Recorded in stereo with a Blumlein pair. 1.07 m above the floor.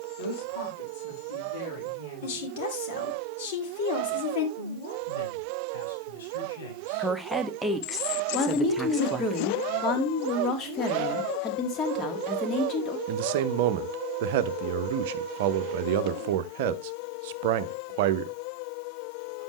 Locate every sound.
0.2 s a woman speaking: 70° left, 3.5 m; by 2.5 s 50° left, 4 m
2.2 s a woman speaking: 55° left, 2.5 m
4.6 s a man speaking: 60° left, 6 m
7.0 s a woman speaking: straight ahead, 1.2 m
8.3 s a woman speaking: 25° left, 2 m
13.1 s a man speaking: 50° right, 0.7 m